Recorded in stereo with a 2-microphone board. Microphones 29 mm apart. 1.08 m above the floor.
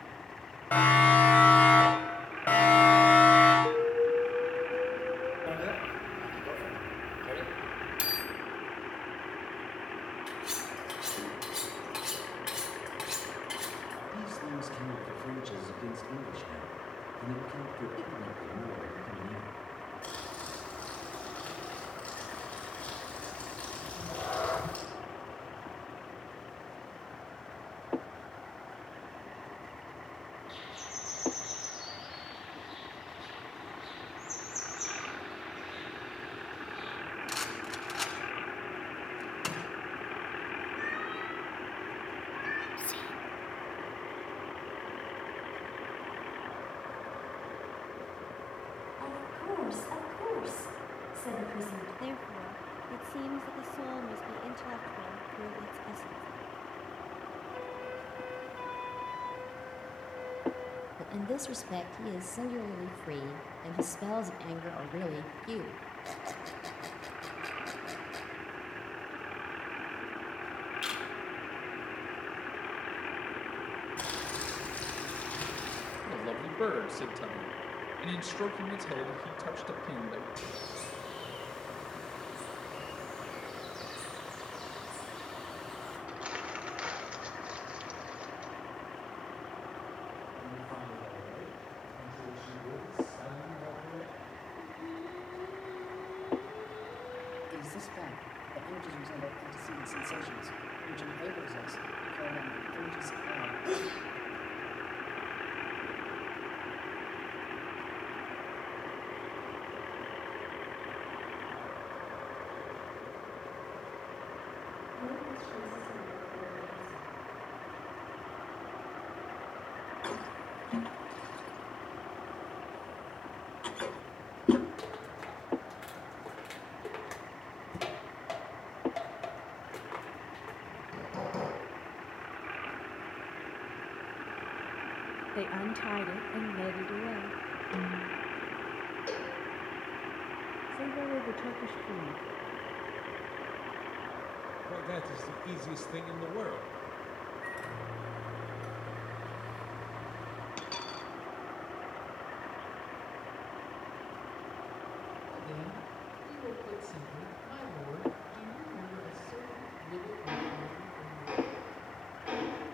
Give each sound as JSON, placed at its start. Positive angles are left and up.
{"t": 0.7, "sound": "a siren", "side_deg": 85, "distance_m": 8.0}
{"t": 3.6, "sound": "an alarm", "side_deg": -30, "distance_m": 1.7}
{"t": 5.5, "sound": "a bicycle bell", "side_deg": -55, "distance_m": 3.0}
{"t": 10.3, "sound": "cutlery clinking", "side_deg": -25, "distance_m": 2.5}
{"t": 14.1, "sound": "a man speaking", "side_deg": 15, "distance_m": 3.0}
{"t": 20.0, "sound": "crumpling", "side_deg": 65, "distance_m": 7.0}
{"t": 23.8, "sound": "a cat meowing", "side_deg": 70, "distance_m": 1.6}
{"t": 30.5, "sound": "a bird", "side_deg": -15, "distance_m": 6.5}
{"t": 37.3, "sound": "a rattle", "side_deg": 0, "distance_m": 2.0}
{"t": 40.7, "sound": "a cat meowing", "side_deg": -15, "distance_m": 5.0}
{"t": 42.8, "sound": "whispering", "side_deg": 55, "distance_m": 0.7}
{"t": 49.0, "sound": "a woman speaking", "side_deg": 40, "distance_m": 7.5}
{"t": 52.0, "sound": "a woman speaking", "side_deg": -5, "distance_m": 1.2}
{"t": 57.5, "sound": "a flute", "side_deg": -30, "distance_m": 1.3}
{"t": 61.0, "sound": "a woman speaking", "side_deg": -15, "distance_m": 1.4}
{"t": 66.0, "sound": "a squeak", "side_deg": -10, "distance_m": 1.6}
{"t": 70.8, "sound": "a camera shutter", "side_deg": -20, "distance_m": 2.0}
{"t": 74.0, "sound": "crumpling", "side_deg": 75, "distance_m": 5.5}
{"t": 76.1, "sound": "a man speaking", "side_deg": -5, "distance_m": 1.5}
{"t": 80.4, "sound": "a bird", "side_deg": 15, "distance_m": 5.0}
{"t": 86.1, "sound": "crumpling", "side_deg": -55, "distance_m": 2.0}
{"t": 90.4, "sound": "a man speaking", "side_deg": 10, "distance_m": 6.0}
{"t": 94.5, "sound": "singing", "side_deg": 70, "distance_m": 9.5}
{"t": 97.5, "sound": "a man speaking", "side_deg": 10, "distance_m": 3.0}
{"t": 103.7, "sound": "a sneeze", "side_deg": -30, "distance_m": 0.8}
{"t": 115.0, "sound": "a woman speaking", "side_deg": 80, "distance_m": 4.0}
{"t": 120.0, "sound": "a toilet flushing", "side_deg": 45, "distance_m": 0.6}
{"t": 124.8, "sound": "a rattle", "side_deg": -15, "distance_m": 2.0}
{"t": 130.7, "sound": "hammering", "side_deg": 30, "distance_m": 8.0}
{"t": 135.3, "sound": "a woman speaking", "side_deg": 60, "distance_m": 0.8}
{"t": 137.7, "sound": "a snare drum", "side_deg": 0, "distance_m": 2.0}
{"t": 139.1, "sound": "a cowbell", "side_deg": 75, "distance_m": 2.0}
{"t": 140.7, "sound": "a woman speaking", "side_deg": 50, "distance_m": 0.8}
{"t": 144.7, "sound": "a man speaking", "side_deg": 25, "distance_m": 1.4}
{"t": 147.4, "sound": "a microwave", "side_deg": -25, "distance_m": 5.5}
{"t": 150.6, "sound": "a dropped coin", "side_deg": 40, "distance_m": 1.3}
{"t": 155.3, "sound": "a woman speaking", "side_deg": 30, "distance_m": 5.5}
{"t": 160.3, "sound": "ticking", "side_deg": -50, "distance_m": 5.5}